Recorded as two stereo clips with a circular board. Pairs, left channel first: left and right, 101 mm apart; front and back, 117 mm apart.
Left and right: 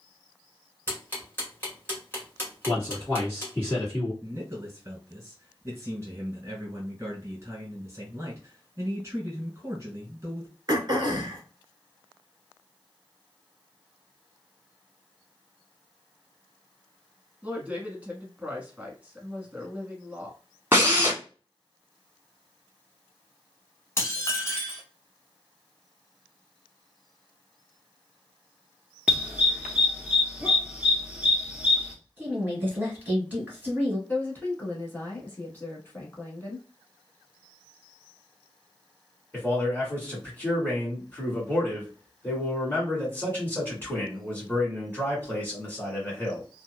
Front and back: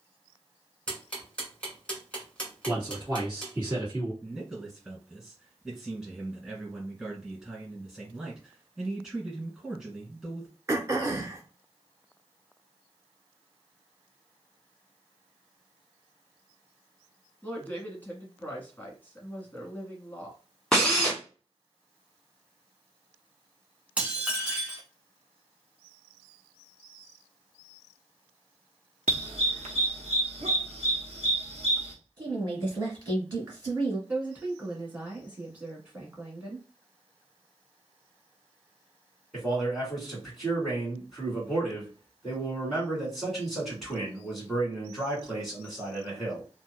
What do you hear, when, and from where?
0.9 s ticking: 60° left, 1.6 m
2.6 s a man speaking: 130° left, 1.5 m
4.2 s a man speaking: 105° right, 1.8 m
10.7 s throat clearing: 125° right, 0.7 m
17.4 s a woman speaking: 45° right, 1.3 m
20.7 s a drill: 80° right, 1.2 m
24.0 s dishes clattering: 115° left, 0.9 m
29.1 s a dog barking: 165° right, 0.7 m
32.2 s a woman speaking: 160° right, 1.6 m
34.1 s a woman speaking: 120° left, 1.1 m
39.3 s a man speaking: 90° left, 1.7 m